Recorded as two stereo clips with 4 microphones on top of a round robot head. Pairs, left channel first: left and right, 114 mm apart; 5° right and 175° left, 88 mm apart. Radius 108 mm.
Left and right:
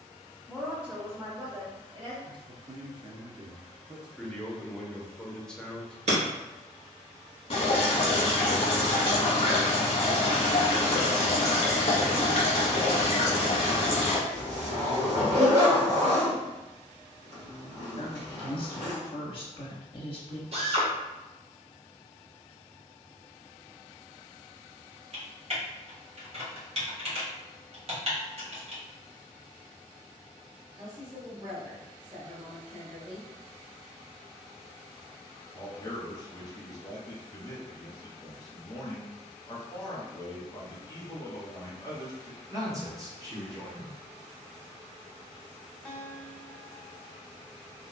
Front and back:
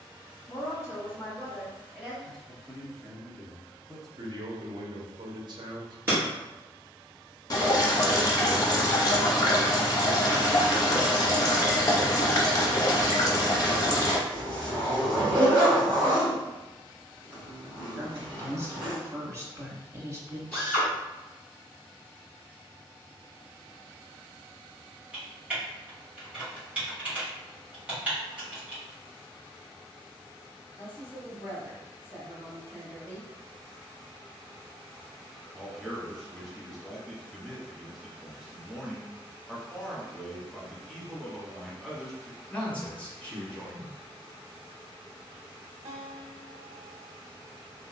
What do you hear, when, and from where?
0.5 s a woman speaking: straight ahead, 0.9 m; by 2.2 s 100° right, 1.1 m
2.3 s a man speaking: 85° right, 0.8 m
4.2 s a man speaking: 175° left, 0.9 m
6.1 s breaking glass: 110° right, 2.0 m
7.5 s dripping: 40° left, 0.5 m
14.3 s a zipper: 105° right, 1.7 m
18.0 s a woman speaking: 125° left, 0.9 m
20.5 s a drill: 80° right, 1.3 m
25.1 s typing on a keyboard: 105° right, 1.5 m
30.8 s a woman speaking: 55° right, 1.4 m
35.5 s a man speaking: 85° left, 1.3 m
42.5 s a man speaking: 60° right, 1.2 m
45.9 s a guitar: 170° left, 0.6 m